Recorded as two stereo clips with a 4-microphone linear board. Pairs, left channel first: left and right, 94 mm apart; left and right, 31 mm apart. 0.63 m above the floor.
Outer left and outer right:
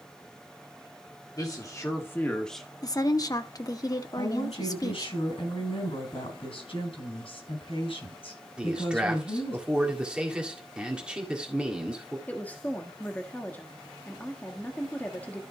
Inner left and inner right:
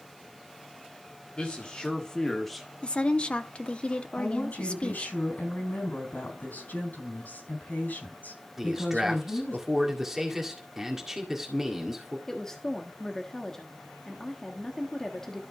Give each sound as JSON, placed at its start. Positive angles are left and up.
{"t": 1.4, "sound": "a man speaking", "side_deg": 40, "distance_m": 1.8}
{"t": 2.8, "sound": "a woman speaking", "side_deg": 40, "distance_m": 0.7}
{"t": 4.2, "sound": "a woman speaking", "side_deg": 80, "distance_m": 4.0}
{"t": 8.6, "sound": "a man speaking", "side_deg": -10, "distance_m": 1.8}
{"t": 12.3, "sound": "a woman speaking", "side_deg": 15, "distance_m": 1.2}